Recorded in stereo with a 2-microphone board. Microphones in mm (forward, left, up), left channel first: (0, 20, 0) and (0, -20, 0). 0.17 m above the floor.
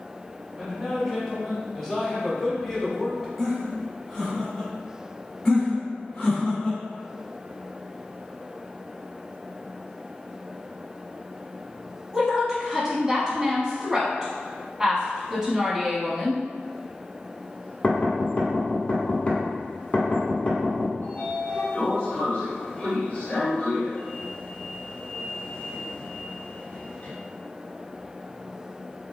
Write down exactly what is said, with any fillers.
And now, gentlemen, as I have a good deal of work Without cutting that man's throat? Asked the Thénardier woman. Doors closing. Please stand clear.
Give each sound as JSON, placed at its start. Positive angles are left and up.
{"t": 0.6, "sound": "a man speaking", "side_deg": 10, "distance_m": 1.1}
{"t": 3.4, "sound": "laughter", "side_deg": 10, "distance_m": 1.5}
{"t": 5.5, "sound": "laughter", "side_deg": 40, "distance_m": 1.5}
{"t": 12.1, "sound": "a woman speaking", "side_deg": -15, "distance_m": 1.0}
{"t": 17.8, "sound": "knocking", "side_deg": 35, "distance_m": 1.0}
{"t": 21.0, "sound": "a sliding door", "side_deg": 45, "distance_m": 1.5}